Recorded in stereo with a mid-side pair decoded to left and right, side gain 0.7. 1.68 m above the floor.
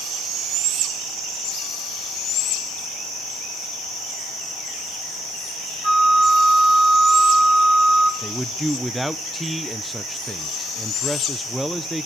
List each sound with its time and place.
5.8 s a flute: 5° right, 1.5 m
8.2 s a man speaking: 5° right, 1.1 m